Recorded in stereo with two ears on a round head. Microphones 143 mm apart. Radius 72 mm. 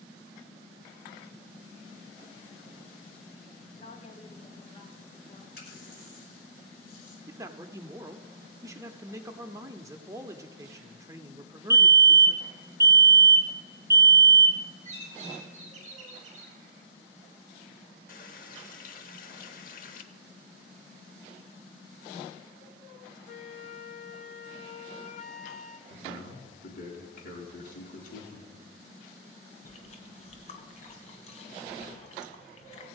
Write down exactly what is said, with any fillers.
If that were immoral, we should have to make up our minds that all education and training were perverted with such... The dead carry their secrets with you.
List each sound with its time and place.
3.8 s a woman speaking: 40° left (ahead or behind), 3 m
5.6 s a running tap: 65° left (ahead or behind), 4 m
7.3 s a man speaking: 20° right (ahead or behind), 0.7 m
11.7 s a fire alarm: 15° right (ahead or behind), 1.9 m
14.8 s a bird: 45° right (ahead or behind), 3.5 m
18.1 s a running tap: 55° left (ahead or behind), 0.9 m
23.3 s a flute: 50° left (ahead or behind), 0.8 m
25.9 s a man speaking: 55° left (ahead or behind), 4 m
29.6 s chewing: 45° left (ahead or behind), 1.8 m